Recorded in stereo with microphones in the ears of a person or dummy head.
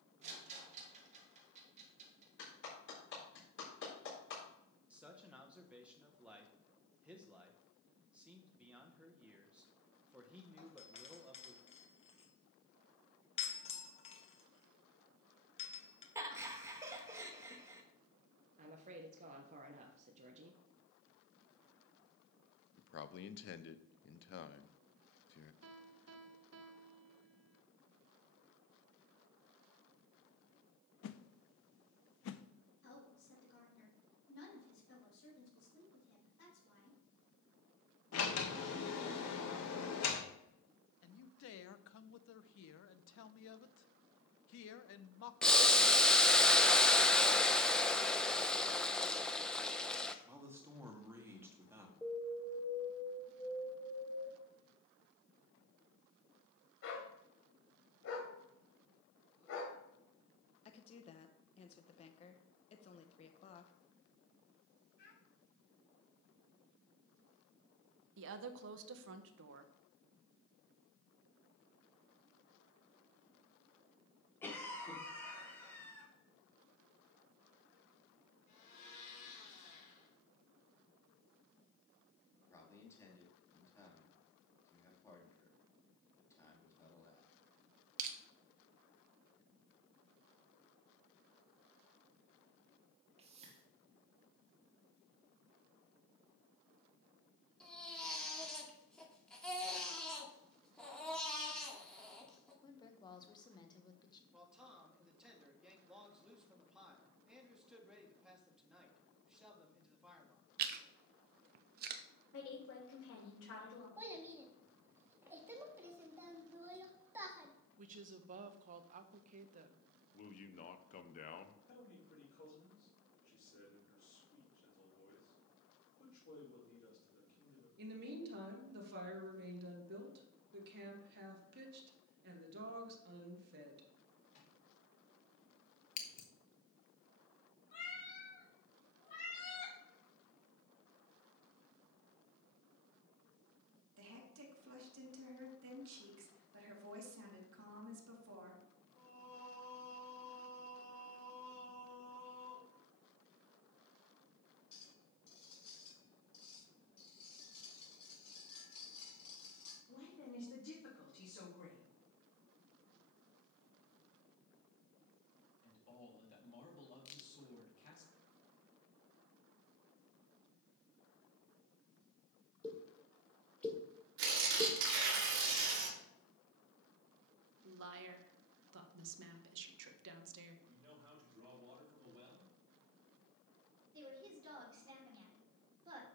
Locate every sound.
0.2 s a rattle: 40° right (ahead or behind), 2.5 m
2.4 s a clap: 65° left (ahead or behind), 4 m
4.9 s a man speaking: 5° right (ahead or behind), 1.0 m
10.6 s a doorbell: 30° left (ahead or behind), 1.1 m
16.1 s laughter: 15° right (ahead or behind), 1.5 m
18.6 s a woman speaking: 40° right (ahead or behind), 0.9 m
22.8 s a man speaking: 55° left (ahead or behind), 0.5 m
25.6 s a piano: 85° right, 0.9 m
31.0 s a whoosh: 65° left (ahead or behind), 0.6 m
32.8 s a woman speaking: 85° left, 5 m
38.1 s a sliding door: 80° left, 1.6 m
41.0 s a man speaking: 75° left (ahead or behind), 0.7 m
45.4 s boiling: 5° left (ahead or behind), 0.6 m
50.2 s a man speaking: 10° right (ahead or behind), 1.4 m
52.0 s an alarm: centre (ahead or behind), 1.1 m
56.8 s a dog barking: 60° left (ahead or behind), 2 m
60.6 s a woman speaking: 30° left (ahead or behind), 0.7 m
65.0 s a child speaking: 55° left (ahead or behind), 4.5 m
68.2 s a woman speaking: 65° right (ahead or behind), 0.7 m
74.4 s a cough: 10° left (ahead or behind), 3 m
78.5 s a blender: 40° left (ahead or behind), 3 m
82.4 s a man speaking: 15° left (ahead or behind), 2.5 m
88.0 s crushing: 45° right (ahead or behind), 1.2 m
93.2 s a whoosh: 30° right (ahead or behind), 1.4 m
97.6 s a baby crying: 5° left (ahead or behind), 2 m
102.6 s a woman speaking: 20° left (ahead or behind), 1.1 m
104.3 s a man speaking: 5° right (ahead or behind), 1.9 m
110.6 s chewing: 45° right (ahead or behind), 0.5 m
112.3 s a woman speaking: 80° left, 4.5 m
114.0 s a child speaking: 15° right (ahead or behind), 1.8 m
117.8 s a woman speaking: 40° right (ahead or behind), 0.7 m
120.1 s a man speaking: 40° left (ahead or behind), 0.8 m
121.7 s a man speaking: 60° left (ahead or behind), 4.5 m
127.8 s a woman speaking: 60° right (ahead or behind), 2 m
134.3 s a microwave: 40° left (ahead or behind), 3 m
136.0 s scissors: 45° left (ahead or behind), 1.0 m
137.7 s a cat meowing: 45° left (ahead or behind), 3 m
144.0 s a woman speaking: 75° right (ahead or behind), 3 m
149.0 s singing: 60° left (ahead or behind), 3 m
154.7 s a clink: 35° left (ahead or behind), 4.5 m
159.9 s a woman speaking: 65° left (ahead or behind), 2.5 m
165.6 s a man speaking: 45° left (ahead or behind), 3 m
167.1 s a crack: 45° left (ahead or behind), 0.6 m
172.6 s a pop: 5° left (ahead or behind), 1.9 m
174.2 s tearing paper: 70° right (ahead or behind), 2 m
177.6 s a woman speaking: 70° right (ahead or behind), 1.3 m
180.7 s a man speaking: 30° right (ahead or behind), 3 m
183.9 s a woman speaking: 25° right (ahead or behind), 3.5 m